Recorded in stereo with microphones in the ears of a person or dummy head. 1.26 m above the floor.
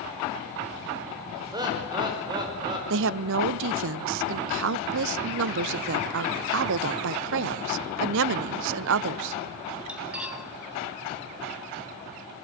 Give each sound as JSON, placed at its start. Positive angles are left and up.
{"t": 1.5, "sound": "laughter", "side_deg": -20, "distance_m": 4.0}
{"t": 2.9, "sound": "a woman speaking", "side_deg": -65, "distance_m": 0.7}
{"t": 9.9, "sound": "cutlery clinking", "side_deg": -5, "distance_m": 0.7}